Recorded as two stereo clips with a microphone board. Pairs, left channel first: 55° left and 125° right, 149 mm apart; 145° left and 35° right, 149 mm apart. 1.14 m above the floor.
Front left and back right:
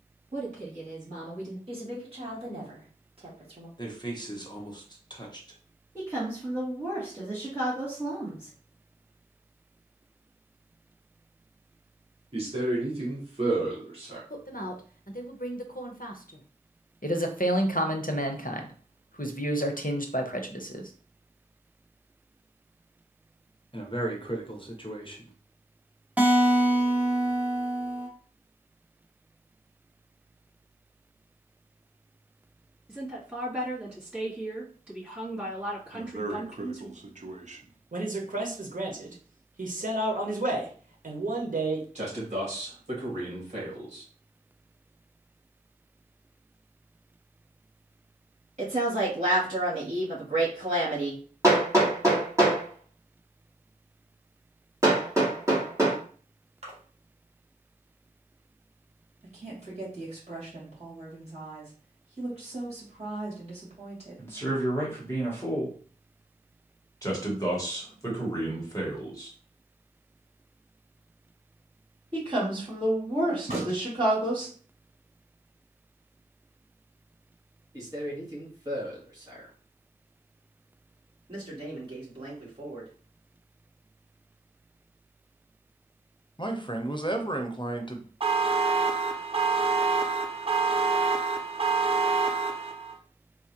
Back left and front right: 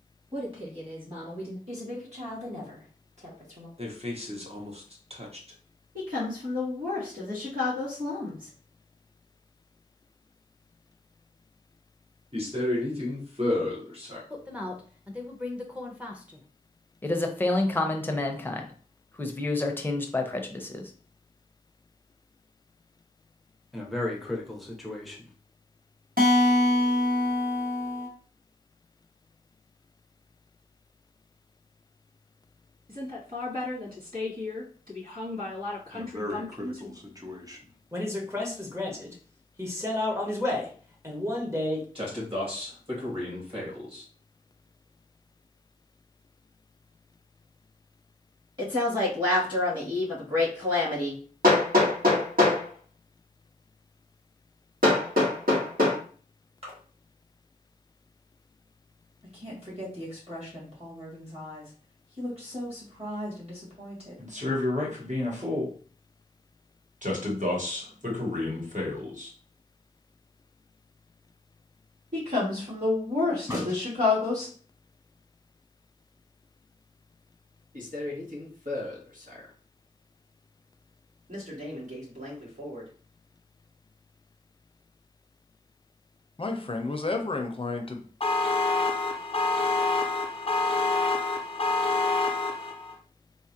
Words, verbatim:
What a pity it is, Mama. We didn't use a bigger child than ever. Temperance remote. Their faces almost touched. He comes from the worst of the Chicago slums. Is there anything further, sir? Put them out, and they will bring the corn faster. It is a failing common to mankind, whose views are tinged by prejudices. In a very critical situation. Isn't that far better than to stay here, to be hung by a lot of country bumpkins? A very critical situation. When his request was granted, he set out on his way, and one day... Tested thus, the Korean fails. It sounds like laughter on the eve of a great calamity. I can't forget the expression in Paul Irving's eyes. He looked so surprised and disappointed. And serve your right for being a fool. Tested thus, the Korean fails. He comes from the worst of the Chicago's. Is there anything further, sir? Mister Damon gazed blankly forward. My friend was ever inclined to...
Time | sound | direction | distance
0.3 | a woman speaking | 90° right | 2 m
1.7 | a woman speaking | 75° right | 1.6 m
3.8 | a man speaking | straight ahead | 0.9 m
6.0 | a woman speaking | 50° right | 1.5 m
12.3 | a man speaking | 80° right | 1.1 m
14.3 | a woman speaking | 45° left | 0.6 m
17.0 | a man speaking | 70° left | 0.6 m
23.7 | a man speaking | 55° left | 0.7 m
26.2 | a guitar | 45° right | 0.9 m
32.9 | a woman speaking | 45° right | 2.5 m
35.9 | a man speaking | 100° right | 0.7 m
37.9 | a man speaking | 105° right | 1.0 m
42.0 | a man speaking | 85° right | 1.9 m
48.6 | a woman speaking | 95° right | 2 m
51.4 | hammering | 55° right | 1.6 m
56.6 | a splash | 85° right | 1.6 m
59.2 | a woman speaking | 85° right | 2 m
64.2 | a man speaking | 15° right | 1.2 m
67.0 | a man speaking | 10° right | 1.3 m
72.1 | a woman speaking | 70° right | 2.5 m
73.5 | a crack | 100° right | 1.9 m
77.7 | a man speaking | 60° right | 1.6 m
81.3 | a man speaking | 70° right | 2 m
86.4 | a man speaking | 105° left | 0.5 m
88.2 | a buzzer | 170° right | 0.5 m